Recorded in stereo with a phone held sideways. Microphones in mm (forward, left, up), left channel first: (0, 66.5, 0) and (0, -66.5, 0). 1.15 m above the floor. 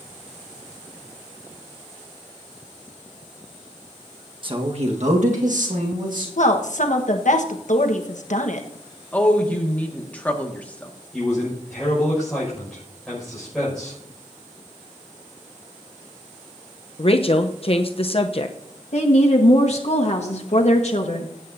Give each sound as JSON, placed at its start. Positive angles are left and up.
{"t": 4.4, "sound": "a woman speaking", "side_deg": -40, "distance_m": 1.4}
{"t": 6.4, "sound": "a woman speaking", "side_deg": 70, "distance_m": 1.4}
{"t": 9.1, "sound": "a woman speaking", "side_deg": 10, "distance_m": 1.9}
{"t": 11.1, "sound": "a man speaking", "side_deg": 5, "distance_m": 6.0}
{"t": 17.0, "sound": "a woman speaking", "side_deg": 45, "distance_m": 0.8}
{"t": 18.9, "sound": "a woman speaking", "side_deg": 55, "distance_m": 1.4}